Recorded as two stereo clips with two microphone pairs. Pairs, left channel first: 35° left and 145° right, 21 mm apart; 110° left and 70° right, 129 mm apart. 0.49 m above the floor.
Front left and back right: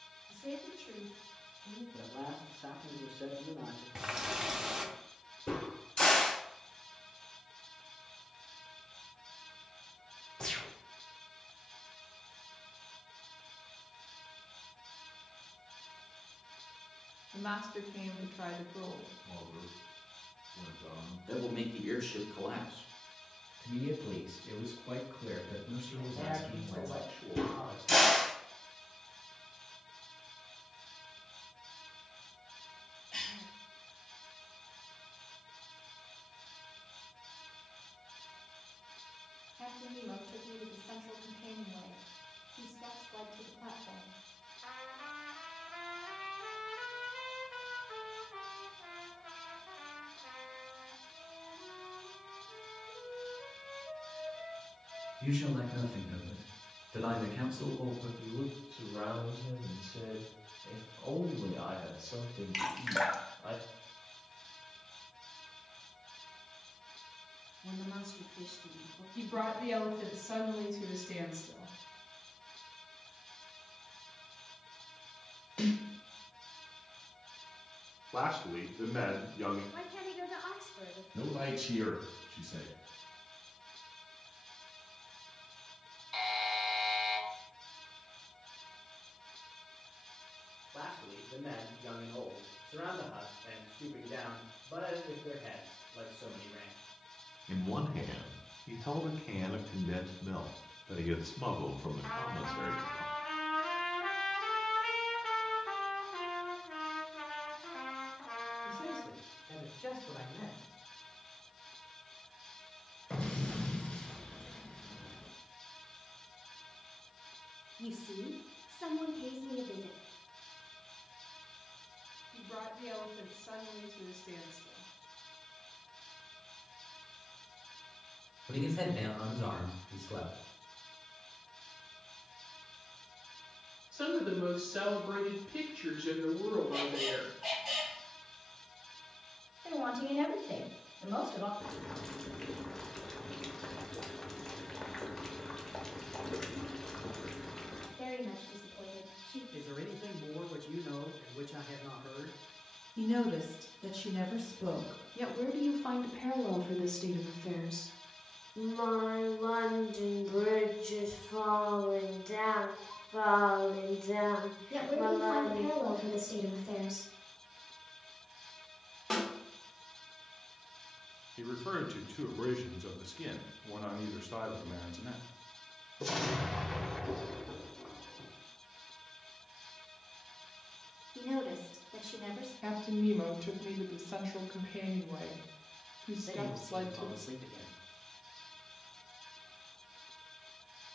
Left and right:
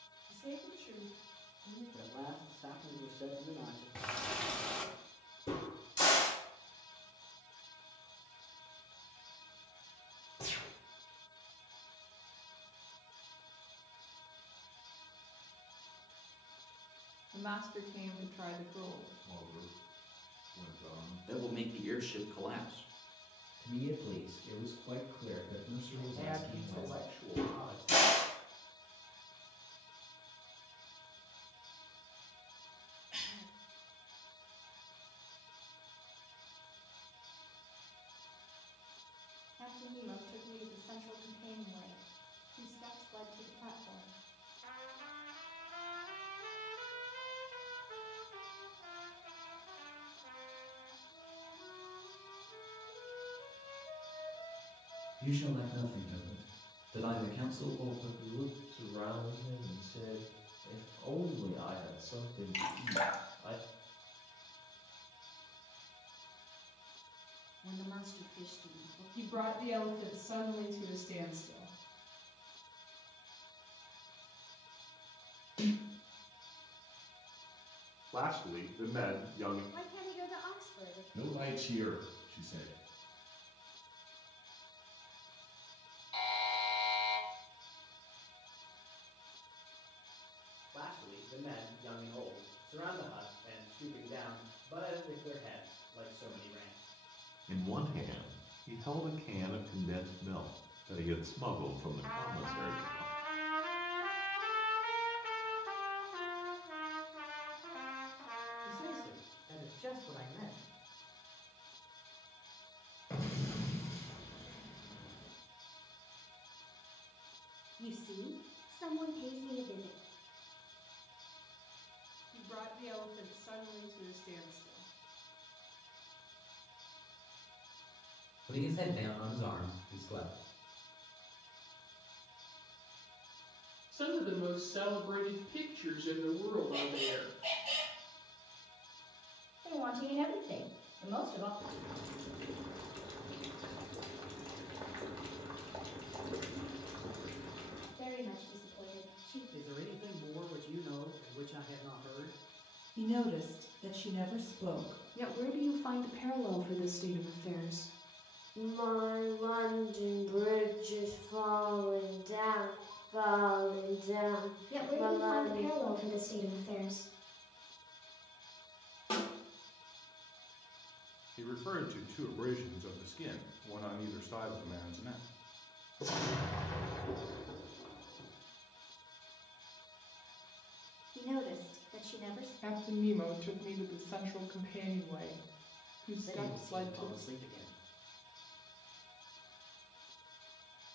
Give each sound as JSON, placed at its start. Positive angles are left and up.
{"t": 0.3, "sound": "a woman speaking", "azimuth_deg": -95, "distance_m": 1.5}
{"t": 1.9, "sound": "a man speaking", "azimuth_deg": -130, "distance_m": 0.9}
{"t": 4.0, "sound": "a running tap", "azimuth_deg": -175, "distance_m": 0.8}
{"t": 5.5, "sound": "a crack", "azimuth_deg": 65, "distance_m": 1.8}
{"t": 10.4, "sound": "a gunshot", "azimuth_deg": 80, "distance_m": 1.7}
{"t": 17.3, "sound": "a woman speaking", "azimuth_deg": -45, "distance_m": 0.7}
{"t": 19.2, "sound": "a man speaking", "azimuth_deg": -60, "distance_m": 1.6}
{"t": 21.3, "sound": "a man speaking", "azimuth_deg": 15, "distance_m": 0.9}
{"t": 23.6, "sound": "a man speaking", "azimuth_deg": -85, "distance_m": 1.7}
{"t": 25.9, "sound": "a man speaking", "azimuth_deg": -45, "distance_m": 1.0}
{"t": 27.4, "sound": "a crack", "azimuth_deg": 125, "distance_m": 1.7}
{"t": 33.1, "sound": "a cough", "azimuth_deg": 10, "distance_m": 1.0}
{"t": 39.6, "sound": "a woman speaking", "azimuth_deg": -45, "distance_m": 0.8}
{"t": 44.6, "sound": "a trumpet", "azimuth_deg": -85, "distance_m": 0.7}
{"t": 51.1, "sound": "a flute", "azimuth_deg": 140, "distance_m": 1.1}
{"t": 55.2, "sound": "a man speaking", "azimuth_deg": -90, "distance_m": 2.5}
{"t": 58.2, "sound": "a man speaking", "azimuth_deg": -75, "distance_m": 1.9}
{"t": 62.5, "sound": "dripping", "azimuth_deg": 135, "distance_m": 0.7}
{"t": 67.6, "sound": "a woman speaking", "azimuth_deg": 10, "distance_m": 0.8}
{"t": 69.2, "sound": "a woman speaking", "azimuth_deg": -55, "distance_m": 2.5}
{"t": 75.6, "sound": "a snare drum", "azimuth_deg": 65, "distance_m": 1.8}
{"t": 78.1, "sound": "a man speaking", "azimuth_deg": -60, "distance_m": 0.8}
{"t": 79.7, "sound": "a woman speaking", "azimuth_deg": 90, "distance_m": 0.7}
{"t": 81.1, "sound": "a man speaking", "azimuth_deg": -75, "distance_m": 2.0}
{"t": 86.1, "sound": "a buzzer", "azimuth_deg": 145, "distance_m": 0.9}
{"t": 90.7, "sound": "a man speaking", "azimuth_deg": -110, "distance_m": 1.7}
{"t": 97.5, "sound": "a man speaking", "azimuth_deg": -45, "distance_m": 0.7}
{"t": 102.0, "sound": "a trumpet", "azimuth_deg": -5, "distance_m": 1.1}
{"t": 108.7, "sound": "a man speaking", "azimuth_deg": 10, "distance_m": 1.1}
{"t": 113.1, "sound": "an explosion", "azimuth_deg": 45, "distance_m": 1.2}
{"t": 117.8, "sound": "a woman speaking", "azimuth_deg": 180, "distance_m": 0.7}
{"t": 122.3, "sound": "a woman speaking", "azimuth_deg": 45, "distance_m": 0.7}
{"t": 128.5, "sound": "a man speaking", "azimuth_deg": 130, "distance_m": 1.8}
{"t": 133.9, "sound": "a woman speaking", "azimuth_deg": -100, "distance_m": 2.5}
{"t": 136.7, "sound": "a squeak", "azimuth_deg": -55, "distance_m": 2.0}
{"t": 139.7, "sound": "a woman speaking", "azimuth_deg": -90, "distance_m": 1.3}
{"t": 141.6, "sound": "boiling", "azimuth_deg": -25, "distance_m": 0.9}
{"t": 148.0, "sound": "a woman speaking", "azimuth_deg": 75, "distance_m": 2.0}
{"t": 149.5, "sound": "a man speaking", "azimuth_deg": -55, "distance_m": 0.9}
{"t": 153.0, "sound": "a woman speaking", "azimuth_deg": -55, "distance_m": 2.5}
{"t": 155.2, "sound": "a woman speaking", "azimuth_deg": 65, "distance_m": 0.8}
{"t": 158.6, "sound": "singing", "azimuth_deg": -20, "distance_m": 0.9}
{"t": 164.7, "sound": "a woman speaking", "azimuth_deg": -175, "distance_m": 1.3}
{"t": 169.1, "sound": "a snare drum", "azimuth_deg": 120, "distance_m": 1.3}
{"t": 171.4, "sound": "a man speaking", "azimuth_deg": 150, "distance_m": 0.7}
{"t": 176.0, "sound": "an explosion", "azimuth_deg": 115, "distance_m": 0.9}
{"t": 181.2, "sound": "a woman speaking", "azimuth_deg": -150, "distance_m": 1.2}
{"t": 182.6, "sound": "a woman speaking", "azimuth_deg": 175, "distance_m": 0.8}
{"t": 186.3, "sound": "a man speaking", "azimuth_deg": 140, "distance_m": 0.9}